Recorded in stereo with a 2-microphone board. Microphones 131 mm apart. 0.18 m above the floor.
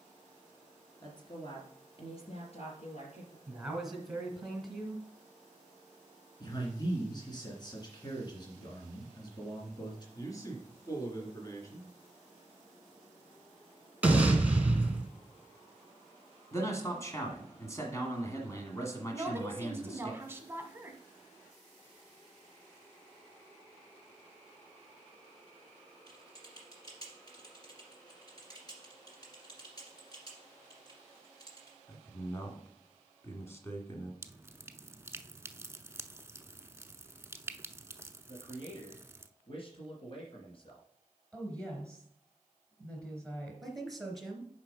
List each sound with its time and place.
1.0 s a woman speaking: 35° left (ahead or behind), 2.5 m; by 3.4 s 60° left (ahead or behind), 3.5 m
3.5 s a man speaking: centre (ahead or behind), 2 m
6.4 s a man speaking: 35° left (ahead or behind), 2 m
10.2 s a man speaking: 25° left (ahead or behind), 3 m
14.0 s an explosion: 10° right (ahead or behind), 1.5 m
16.5 s a man speaking: 25° left (ahead or behind), 1.8 m
19.1 s a woman speaking: 20° right (ahead or behind), 1.0 m
26.1 s typing on a keyboard: 30° left (ahead or behind), 3 m
31.9 s a man speaking: 20° left (ahead or behind), 1.8 m
34.2 s dripping: 20° right (ahead or behind), 0.5 m
38.3 s a man speaking: 45° left (ahead or behind), 1.8 m
41.3 s a woman speaking: 10° left (ahead or behind), 3 m
43.6 s a woman speaking: centre (ahead or behind), 2 m